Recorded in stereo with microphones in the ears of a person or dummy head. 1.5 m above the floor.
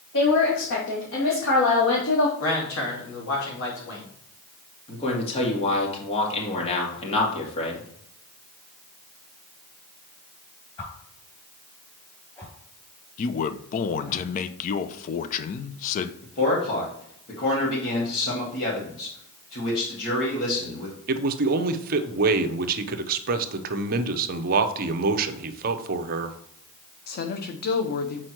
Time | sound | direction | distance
0.1 | a woman speaking | 85° left | 3 m
2.4 | a man speaking | 75° left (ahead or behind) | 2.5 m
4.9 | a man speaking | 35° left (ahead or behind) | 2.5 m
10.8 | a whoosh | 20° left (ahead or behind) | 3 m
13.2 | a man speaking | 45° left (ahead or behind) | 0.6 m
16.2 | a man speaking | 55° left (ahead or behind) | 2.5 m
21.1 | a man speaking | 50° right (ahead or behind) | 0.7 m
27.1 | a woman speaking | 50° left (ahead or behind) | 0.8 m